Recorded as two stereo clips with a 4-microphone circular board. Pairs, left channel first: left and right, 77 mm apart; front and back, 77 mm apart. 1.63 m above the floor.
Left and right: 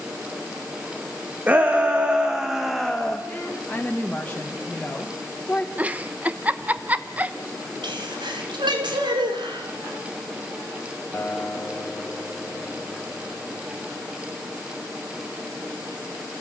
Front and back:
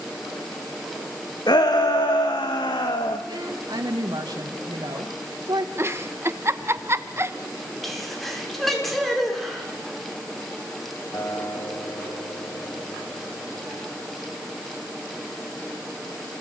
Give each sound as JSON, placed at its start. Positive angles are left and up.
{"t": 1.5, "sound": "a shout", "azimuth_deg": -25, "distance_m": 2.5}
{"t": 3.3, "sound": "a woman speaking", "azimuth_deg": 165, "distance_m": 1.9}
{"t": 5.8, "sound": "a giggle", "azimuth_deg": -150, "distance_m": 0.8}
{"t": 7.8, "sound": "a sneeze", "azimuth_deg": -90, "distance_m": 5.5}
{"t": 11.1, "sound": "a guitar", "azimuth_deg": 25, "distance_m": 3.0}